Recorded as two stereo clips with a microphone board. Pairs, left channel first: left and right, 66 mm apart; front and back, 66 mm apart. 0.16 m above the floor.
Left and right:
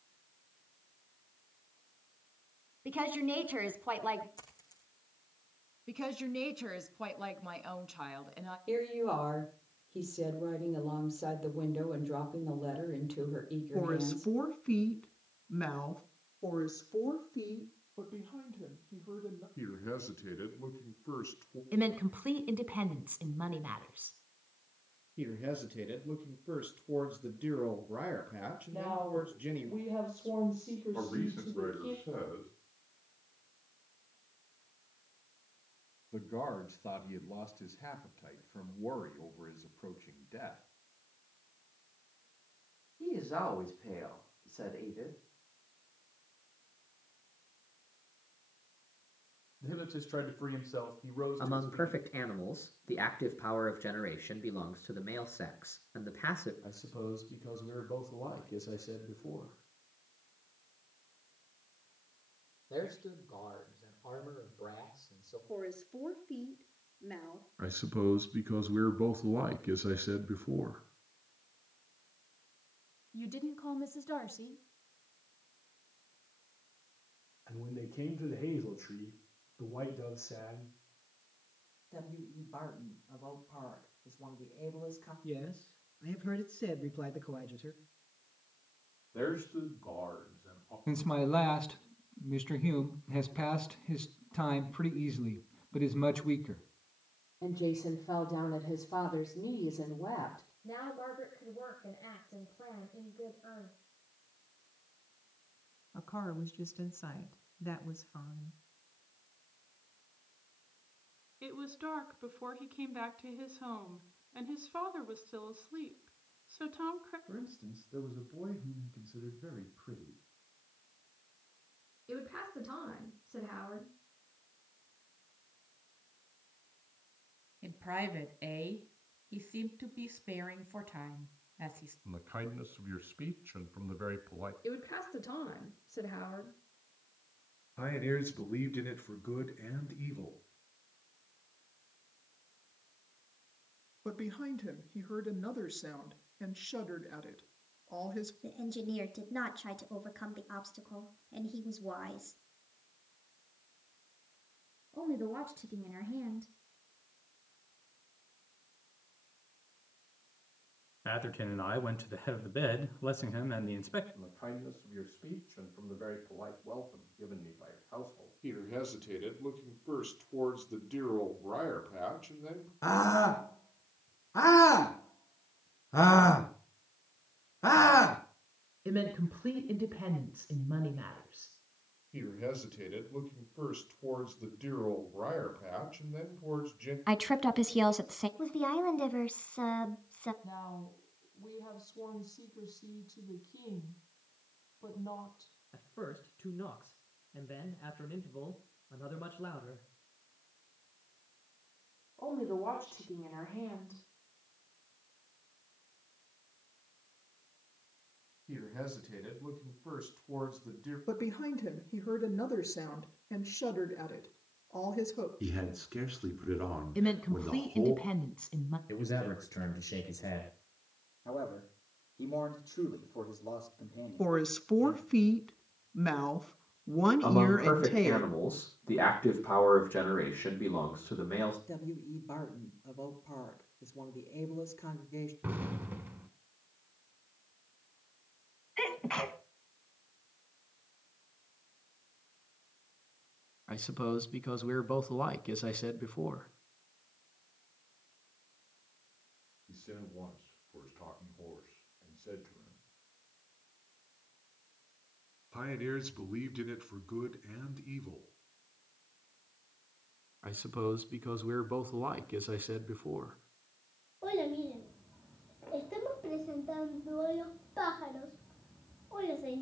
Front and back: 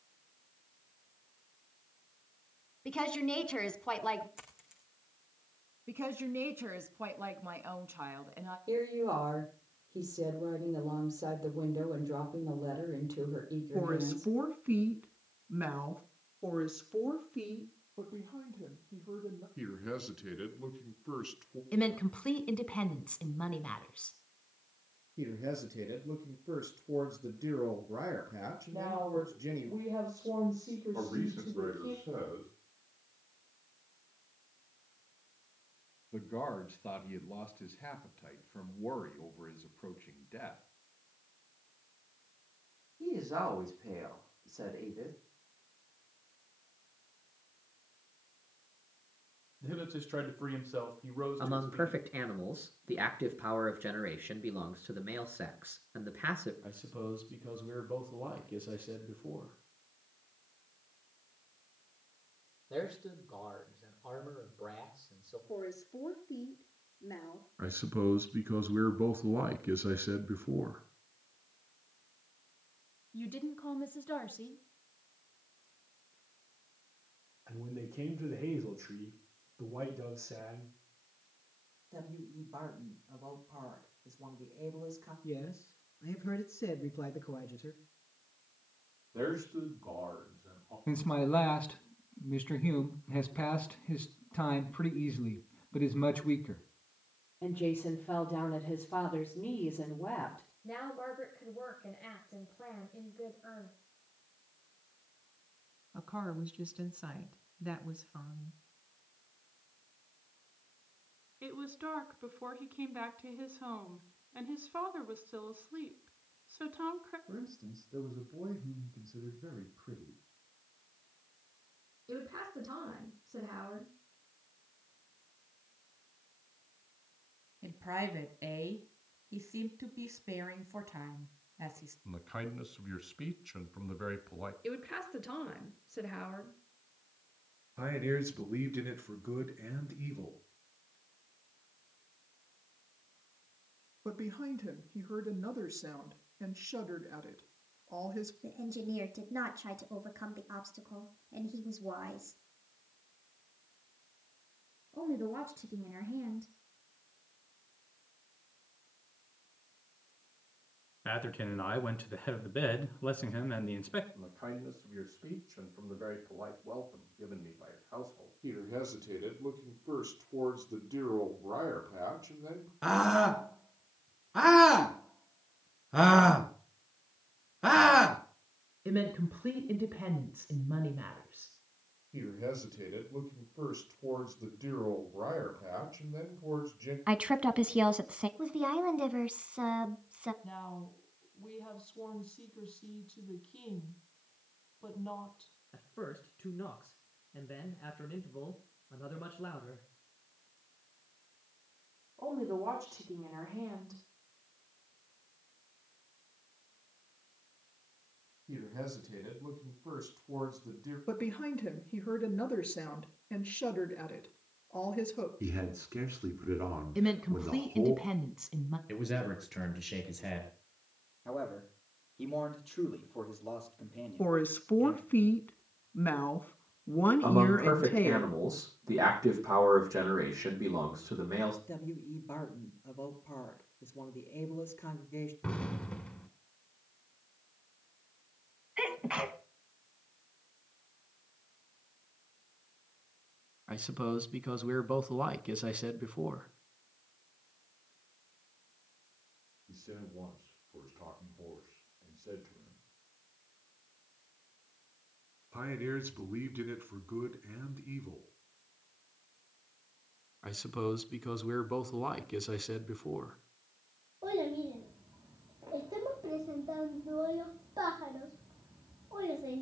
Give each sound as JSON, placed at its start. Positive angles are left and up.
{"t": 2.9, "sound": "a woman speaking", "azimuth_deg": -60, "distance_m": 1.4}
{"t": 4.4, "sound": "a dropped coin", "azimuth_deg": 100, "distance_m": 5.5}
{"t": 5.9, "sound": "a woman speaking", "azimuth_deg": -170, "distance_m": 1.2}
{"t": 8.7, "sound": "a woman speaking", "azimuth_deg": -175, "distance_m": 5.0}
{"t": 13.7, "sound": "a woman speaking", "azimuth_deg": 150, "distance_m": 1.4}
{"t": 16.4, "sound": "a woman speaking", "azimuth_deg": 100, "distance_m": 3.5}
{"t": 18.0, "sound": "a woman speaking", "azimuth_deg": -160, "distance_m": 5.5}
{"t": 19.6, "sound": "a man speaking", "azimuth_deg": 100, "distance_m": 2.0}
{"t": 21.7, "sound": "a woman speaking", "azimuth_deg": -55, "distance_m": 1.5}
{"t": 25.2, "sound": "a man speaking", "azimuth_deg": -155, "distance_m": 4.5}
{"t": 28.7, "sound": "a woman speaking", "azimuth_deg": -170, "distance_m": 4.5}
{"t": 30.9, "sound": "a man speaking", "azimuth_deg": 160, "distance_m": 9.5}
{"t": 36.1, "sound": "a man speaking", "azimuth_deg": 60, "distance_m": 2.5}
{"t": 43.0, "sound": "a woman speaking", "azimuth_deg": 160, "distance_m": 8.0}
{"t": 49.6, "sound": "a man speaking", "azimuth_deg": 120, "distance_m": 4.5}
{"t": 51.4, "sound": "a man speaking", "azimuth_deg": 130, "distance_m": 2.5}
{"t": 56.6, "sound": "a man speaking", "azimuth_deg": 120, "distance_m": 3.5}
{"t": 62.7, "sound": "a man speaking", "azimuth_deg": 100, "distance_m": 6.5}
{"t": 65.5, "sound": "a woman speaking", "azimuth_deg": 10, "distance_m": 2.0}
{"t": 67.6, "sound": "a man speaking", "azimuth_deg": -135, "distance_m": 2.0}
{"t": 73.1, "sound": "a woman speaking", "azimuth_deg": 55, "distance_m": 1.8}
{"t": 77.5, "sound": "a man speaking", "azimuth_deg": 135, "distance_m": 6.5}
{"t": 81.9, "sound": "a woman speaking", "azimuth_deg": 155, "distance_m": 8.0}
{"t": 85.2, "sound": "a man speaking", "azimuth_deg": 25, "distance_m": 1.7}
{"t": 89.1, "sound": "a man speaking", "azimuth_deg": 155, "distance_m": 10.0}
{"t": 90.9, "sound": "a man speaking", "azimuth_deg": 30, "distance_m": 1.3}
{"t": 97.4, "sound": "a woman speaking", "azimuth_deg": 75, "distance_m": 4.0}
{"t": 100.6, "sound": "a woman speaking", "azimuth_deg": 85, "distance_m": 3.5}
{"t": 105.9, "sound": "a woman speaking", "azimuth_deg": 115, "distance_m": 1.6}
{"t": 111.4, "sound": "a woman speaking", "azimuth_deg": -140, "distance_m": 1.6}
{"t": 117.3, "sound": "a man speaking", "azimuth_deg": -165, "distance_m": 6.5}
{"t": 122.1, "sound": "a woman speaking", "azimuth_deg": -165, "distance_m": 8.0}
{"t": 127.6, "sound": "a woman speaking", "azimuth_deg": -150, "distance_m": 2.5}
{"t": 132.1, "sound": "a man speaking", "azimuth_deg": -95, "distance_m": 1.6}
{"t": 134.6, "sound": "a woman speaking", "azimuth_deg": 90, "distance_m": 3.0}
{"t": 137.8, "sound": "a man speaking", "azimuth_deg": 140, "distance_m": 2.5}
{"t": 144.1, "sound": "a woman speaking", "azimuth_deg": 180, "distance_m": 2.0}
{"t": 148.4, "sound": "a woman speaking", "azimuth_deg": 180, "distance_m": 3.0}
{"t": 154.9, "sound": "a woman speaking", "azimuth_deg": -145, "distance_m": 3.0}
{"t": 161.1, "sound": "a man speaking", "azimuth_deg": 60, "distance_m": 1.8}
{"t": 164.1, "sound": "a man speaking", "azimuth_deg": 150, "distance_m": 8.5}
{"t": 168.4, "sound": "a man speaking", "azimuth_deg": 180, "distance_m": 5.0}
{"t": 172.8, "sound": "a scream", "azimuth_deg": 100, "distance_m": 2.5}
{"t": 178.8, "sound": "a woman speaking", "azimuth_deg": -145, "distance_m": 1.9}
{"t": 182.1, "sound": "a man speaking", "azimuth_deg": -170, "distance_m": 4.5}
{"t": 187.1, "sound": "a woman speaking", "azimuth_deg": -175, "distance_m": 1.0}
{"t": 188.4, "sound": "a woman speaking", "azimuth_deg": 130, "distance_m": 1.1}
{"t": 190.4, "sound": "a woman speaking", "azimuth_deg": 75, "distance_m": 5.5}
{"t": 195.7, "sound": "a man speaking", "azimuth_deg": 55, "distance_m": 1.7}
{"t": 202.2, "sound": "a woman speaking", "azimuth_deg": 145, "distance_m": 8.5}
{"t": 208.5, "sound": "a man speaking", "azimuth_deg": -170, "distance_m": 7.0}
{"t": 211.1, "sound": "a woman speaking", "azimuth_deg": 70, "distance_m": 3.0}
{"t": 215.4, "sound": "a man speaking", "azimuth_deg": -170, "distance_m": 2.5}
{"t": 216.9, "sound": "a woman speaking", "azimuth_deg": 120, "distance_m": 1.0}
{"t": 218.9, "sound": "a man speaking", "azimuth_deg": 95, "distance_m": 3.0}
{"t": 221.2, "sound": "a man speaking", "azimuth_deg": 85, "distance_m": 5.0}
{"t": 224.2, "sound": "a woman speaking", "azimuth_deg": 10, "distance_m": 1.1}
{"t": 227.2, "sound": "a man speaking", "azimuth_deg": 150, "distance_m": 7.5}
{"t": 231.7, "sound": "a woman speaking", "azimuth_deg": 55, "distance_m": 2.5}
{"t": 235.4, "sound": "an explosion", "azimuth_deg": -60, "distance_m": 1.4}
{"t": 238.8, "sound": "a sneeze", "azimuth_deg": 145, "distance_m": 1.3}
{"t": 243.7, "sound": "a man speaking", "azimuth_deg": 135, "distance_m": 1.1}
{"t": 249.7, "sound": "a man speaking", "azimuth_deg": 165, "distance_m": 8.5}
{"t": 255.5, "sound": "a man speaking", "azimuth_deg": -160, "distance_m": 1.9}
{"t": 260.4, "sound": "a man speaking", "azimuth_deg": -85, "distance_m": 1.2}
{"t": 264.2, "sound": "a child speaking", "azimuth_deg": 170, "distance_m": 7.5}